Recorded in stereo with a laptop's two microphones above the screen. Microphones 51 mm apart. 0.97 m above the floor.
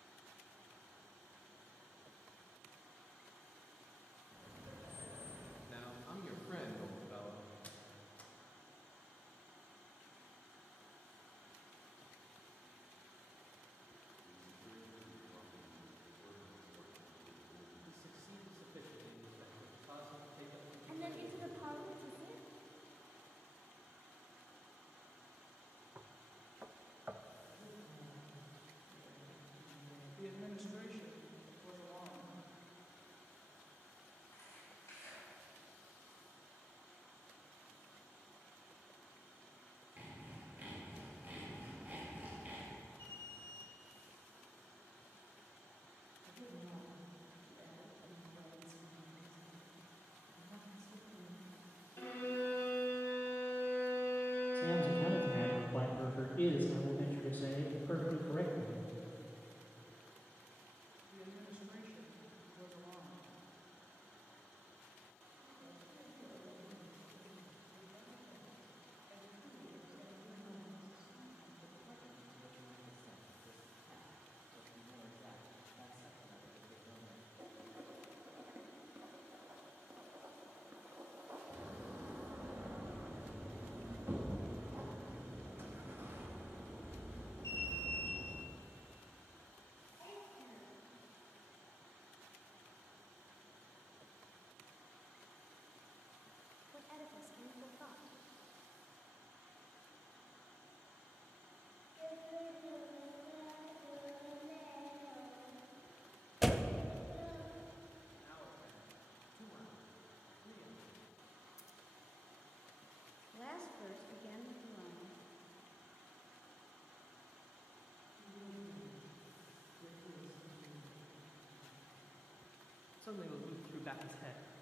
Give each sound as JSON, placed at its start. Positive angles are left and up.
{"t": 4.3, "sound": "laughter", "side_deg": -65, "distance_m": 1.9}
{"t": 5.7, "sound": "a man speaking", "side_deg": 20, "distance_m": 0.9}
{"t": 7.6, "sound": "a squeak", "side_deg": 30, "distance_m": 0.7}
{"t": 14.2, "sound": "a man speaking", "side_deg": 15, "distance_m": 1.5}
{"t": 17.9, "sound": "a man speaking", "side_deg": -70, "distance_m": 1.5}
{"t": 20.9, "sound": "a woman speaking", "side_deg": -35, "distance_m": 0.7}
{"t": 25.9, "sound": "knocking", "side_deg": -35, "distance_m": 0.5}
{"t": 27.5, "sound": "a woman speaking", "side_deg": -55, "distance_m": 2.5}
{"t": 30.1, "sound": "a woman speaking", "side_deg": 0, "distance_m": 2.0}
{"t": 34.3, "sound": "tearing paper", "side_deg": 60, "distance_m": 3.5}
{"t": 40.0, "sound": "sawing", "side_deg": -35, "distance_m": 1.6}
{"t": 43.0, "sound": "an alarm", "side_deg": 55, "distance_m": 4.0}
{"t": 46.3, "sound": "a woman speaking", "side_deg": -75, "distance_m": 2.0}
{"t": 52.0, "sound": "a violin", "side_deg": 55, "distance_m": 1.6}
{"t": 54.5, "sound": "a man speaking", "side_deg": 30, "distance_m": 1.4}
{"t": 61.1, "sound": "a woman speaking", "side_deg": -25, "distance_m": 1.7}
{"t": 65.4, "sound": "a woman speaking", "side_deg": -30, "distance_m": 3.5}
{"t": 71.6, "sound": "a man speaking", "side_deg": -10, "distance_m": 1.8}
{"t": 77.4, "sound": "writing", "side_deg": -50, "distance_m": 0.8}
{"t": 81.5, "sound": "a door slam", "side_deg": -45, "distance_m": 1.0}
{"t": 87.4, "sound": "an alarm", "side_deg": 85, "distance_m": 2.5}
{"t": 90.0, "sound": "a child speaking", "side_deg": 75, "distance_m": 3.5}
{"t": 96.7, "sound": "a woman speaking", "side_deg": 0, "distance_m": 0.5}
{"t": 102.0, "sound": "singing", "side_deg": -10, "distance_m": 2.5}
{"t": 106.4, "sound": "a door slam", "side_deg": -5, "distance_m": 0.6}
{"t": 108.1, "sound": "a man speaking", "side_deg": 45, "distance_m": 1.1}
{"t": 111.6, "sound": "scissors", "side_deg": 75, "distance_m": 0.5}
{"t": 113.3, "sound": "a woman speaking", "side_deg": 20, "distance_m": 1.1}
{"t": 118.2, "sound": "a woman speaking", "side_deg": -25, "distance_m": 3.0}
{"t": 123.0, "sound": "a man speaking", "side_deg": 25, "distance_m": 0.8}